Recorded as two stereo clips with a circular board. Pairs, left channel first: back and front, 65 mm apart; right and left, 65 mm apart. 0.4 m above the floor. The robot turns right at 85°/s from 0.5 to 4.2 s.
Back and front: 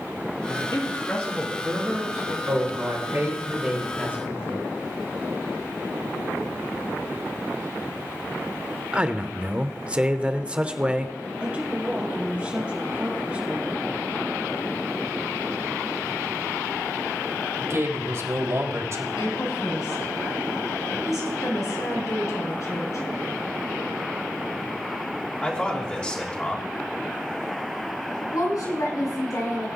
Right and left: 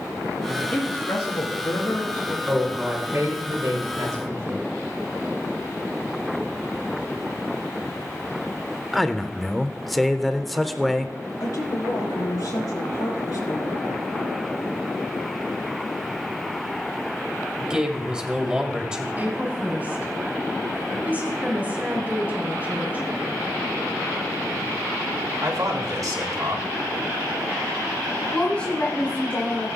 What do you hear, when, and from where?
0.5 s a man speaking: 160° right, 4 m; by 2.4 s 5° right, 4 m
2.5 s a man speaking: 10° right, 4.5 m; by 4.6 s 140° left, 4.5 m
8.9 s a man speaking: 5° right, 0.8 m
11.4 s a woman speaking: 70° right, 5 m
17.6 s a man speaking: 15° left, 1.9 m
19.2 s a woman speaking: 155° left, 5 m
25.4 s a man speaking: 105° left, 3 m
28.3 s a woman speaking: 160° right, 5.5 m